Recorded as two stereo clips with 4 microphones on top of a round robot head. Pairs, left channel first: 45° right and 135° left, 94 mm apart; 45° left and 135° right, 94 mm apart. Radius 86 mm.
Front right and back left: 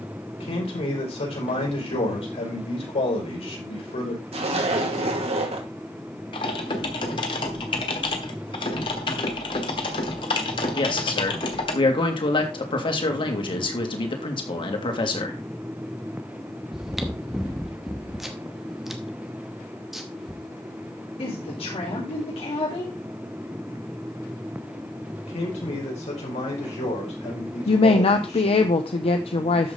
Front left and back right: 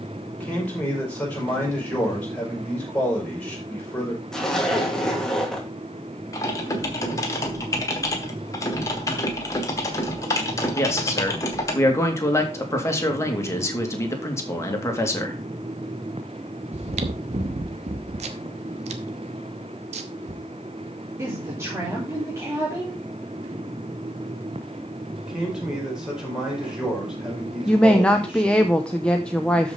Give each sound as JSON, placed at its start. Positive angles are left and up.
{"t": 0.4, "sound": "a man speaking", "azimuth_deg": -30, "distance_m": 6.0}
{"t": 4.3, "sound": "a zipper", "azimuth_deg": 130, "distance_m": 2.5}
{"t": 6.3, "sound": "typing on a keyboard", "azimuth_deg": -10, "distance_m": 1.2}
{"t": 10.8, "sound": "a man speaking", "azimuth_deg": -15, "distance_m": 2.0}
{"t": 16.7, "sound": "chewing", "azimuth_deg": -140, "distance_m": 0.8}
{"t": 21.2, "sound": "a woman speaking", "azimuth_deg": -70, "distance_m": 4.5}
{"t": 25.3, "sound": "a man speaking", "azimuth_deg": -50, "distance_m": 4.5}
{"t": 27.7, "sound": "a woman speaking", "azimuth_deg": -30, "distance_m": 1.0}